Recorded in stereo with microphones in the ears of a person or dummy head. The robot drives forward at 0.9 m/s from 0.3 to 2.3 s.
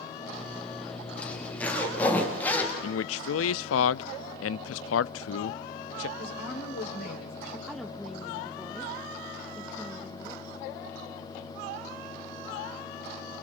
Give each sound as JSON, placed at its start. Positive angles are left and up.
{"t": 1.2, "sound": "a zipper", "side_deg": 10, "distance_m": 4.5}
{"t": 2.8, "sound": "a man speaking", "side_deg": 85, "distance_m": 0.5}
{"t": 6.2, "sound": "a woman speaking", "side_deg": 85, "distance_m": 6.0}
{"t": 7.7, "sound": "a woman speaking", "side_deg": 5, "distance_m": 1.6}